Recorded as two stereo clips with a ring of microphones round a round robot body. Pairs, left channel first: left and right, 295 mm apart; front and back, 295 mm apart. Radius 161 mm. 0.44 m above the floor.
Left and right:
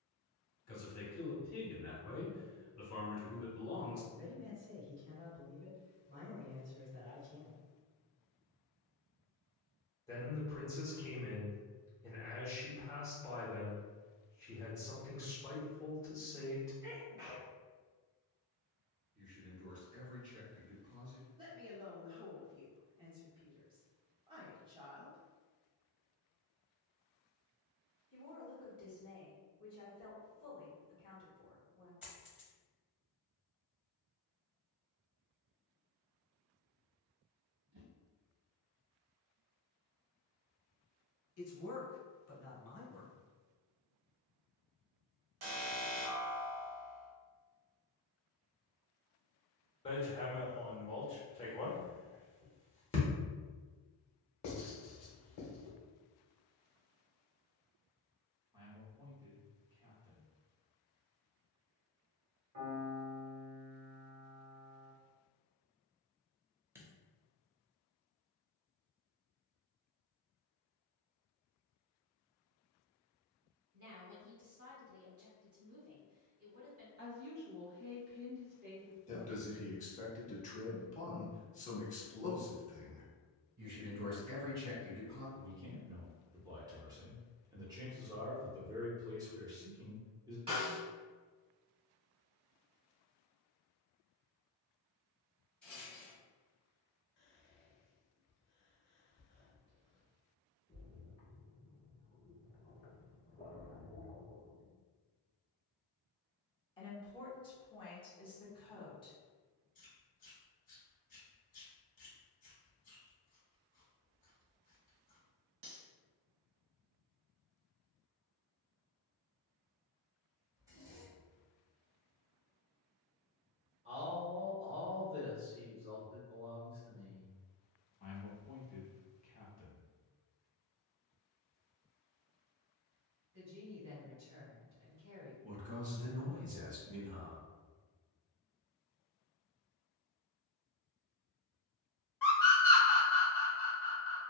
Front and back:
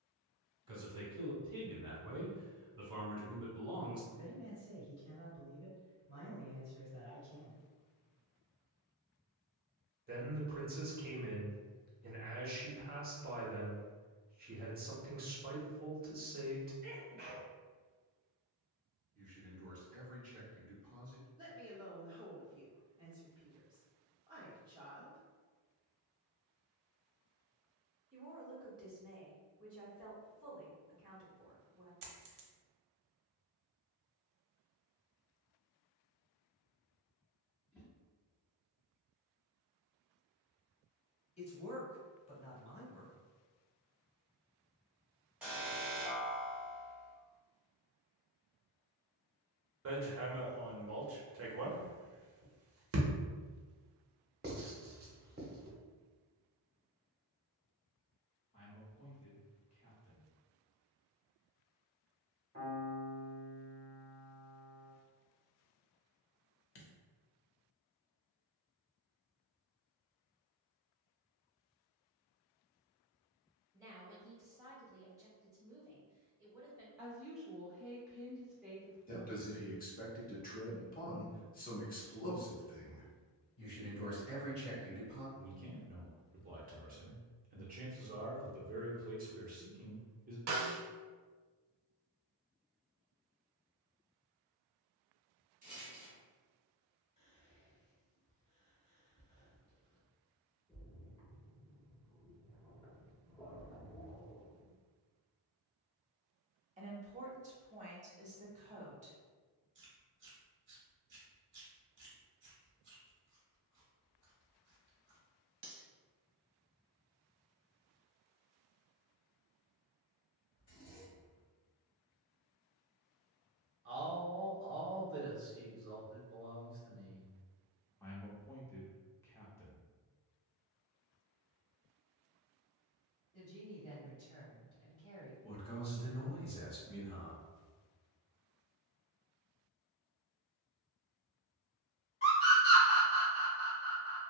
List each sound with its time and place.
0.7 s a man speaking: 110° left, 1.3 m
4.1 s a man speaking: 75° right, 2.0 m
10.1 s a man speaking: 160° left, 0.9 m
16.8 s a sneeze: 160° right, 0.9 m
19.1 s a man speaking: 135° right, 0.8 m
21.4 s a woman speaking: 130° right, 0.8 m
28.1 s a woman speaking: 115° left, 1.3 m
32.0 s a dropped coin: 175° right, 0.7 m
37.7 s a whoosh: 85° right, 1.1 m
41.4 s a man speaking: 65° left, 1.1 m
45.4 s an alarm: 95° right, 0.6 m
49.9 s hammering: 155° left, 0.7 m
54.4 s writing: 125° left, 1.0 m
58.5 s a man speaking: 35° right, 1.1 m
62.5 s a piano: 120° right, 1.7 m
66.8 s a dropped coin: 10° right, 0.7 m
73.7 s a woman speaking: 105° right, 1.2 m
77.0 s a woman speaking: 95° right, 1.0 m
79.1 s a man speaking: 40° left, 0.9 m
83.6 s a man speaking: 60° right, 1.7 m
85.4 s a man speaking: 155° right, 0.8 m
90.5 s a snare drum: 165° right, 0.6 m
95.6 s a rattle: 170° left, 1.4 m
97.2 s whispering: 60° left, 1.1 m
100.7 s a splash: 55° left, 1.4 m
106.8 s a woman speaking: 145° left, 0.9 m
109.8 s chewing: 145° left, 1.2 m
115.6 s cutlery clinking: 145° right, 0.9 m
120.6 s a zipper: 15° right, 1.4 m
123.8 s a man speaking: 150° right, 1.0 m
128.0 s a man speaking: 70° left, 0.7 m
133.3 s a woman speaking: 75° right, 1.8 m
135.4 s a man speaking: 50° right, 0.9 m
142.2 s a scream: 20° left, 1.4 m